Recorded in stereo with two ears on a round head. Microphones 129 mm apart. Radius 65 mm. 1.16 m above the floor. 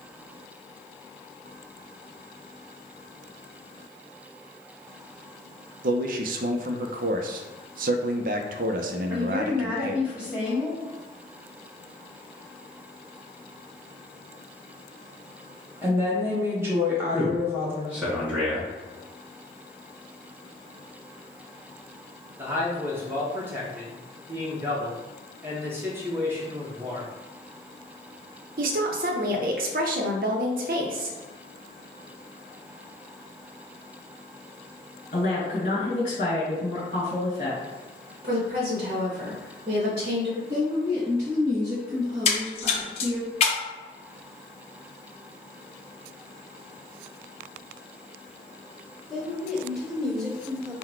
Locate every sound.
5.8 s a man speaking: 65° right (ahead or behind), 0.5 m
9.1 s a woman speaking: 10° right (ahead or behind), 1.6 m
15.8 s a woman speaking: 15° right (ahead or behind), 1.5 m
17.1 s a man speaking: 15° right (ahead or behind), 1.4 m
22.4 s a man speaking: 15° right (ahead or behind), 0.9 m
28.6 s a woman speaking: 65° right (ahead or behind), 0.7 m
35.1 s a woman speaking: 45° left (ahead or behind), 1.9 m
38.2 s a woman speaking: 45° right (ahead or behind), 1.3 m
40.5 s a woman speaking: 20° right (ahead or behind), 1.5 m
42.2 s a splash: 45° left (ahead or behind), 0.8 m
49.1 s a woman speaking: 5° left (ahead or behind), 1.5 m